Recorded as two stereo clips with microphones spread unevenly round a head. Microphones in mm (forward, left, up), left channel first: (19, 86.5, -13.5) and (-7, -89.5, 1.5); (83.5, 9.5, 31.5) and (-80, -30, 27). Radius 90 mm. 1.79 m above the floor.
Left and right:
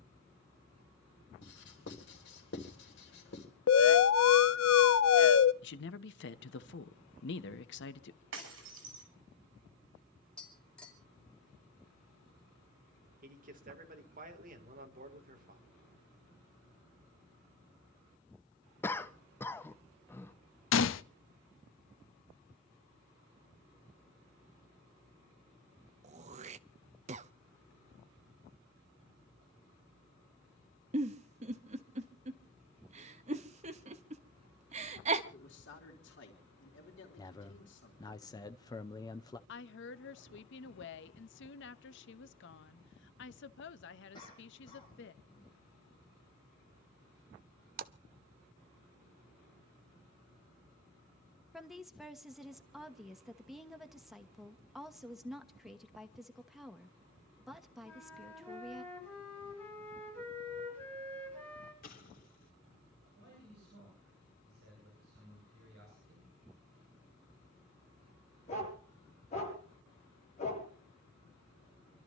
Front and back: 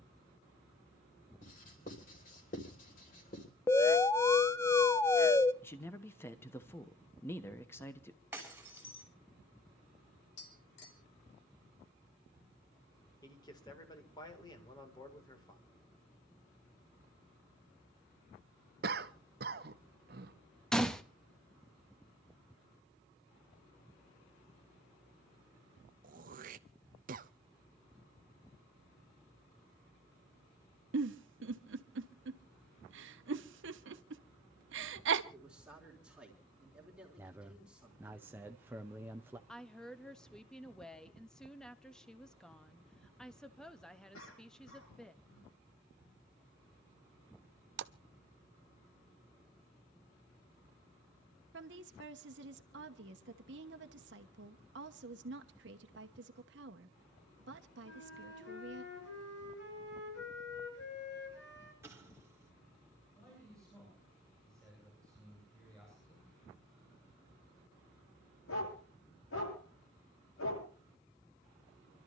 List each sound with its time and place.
1.4 s writing: 60° left, 3.5 m
3.7 s an alarm: 90° left, 0.5 m
5.6 s a man speaking: 90° left, 1.0 m
8.3 s breaking glass: 85° right, 6 m
10.4 s tapping: 5° right, 2.5 m
13.2 s a man speaking: 55° right, 2.5 m
18.8 s a cough: 160° left, 0.9 m
20.7 s a gunshot: 100° left, 0.7 m
26.0 s throat clearing: 135° right, 0.5 m
30.9 s a giggle: 155° right, 1.1 m
35.3 s a man speaking: 110° left, 2.5 m
37.2 s a man speaking: 130° left, 0.6 m
39.5 s a woman speaking: 100° left, 0.8 m
44.1 s a cough: 15° left, 9.5 m
47.8 s a splash: 145° right, 0.6 m
51.5 s a woman speaking: 175° left, 1.2 m
57.8 s a flute: straight ahead, 9 m
61.8 s an explosion: 120° left, 2 m
63.1 s a man speaking: 70° right, 9.5 m
68.5 s a dog barking: 25° left, 9.5 m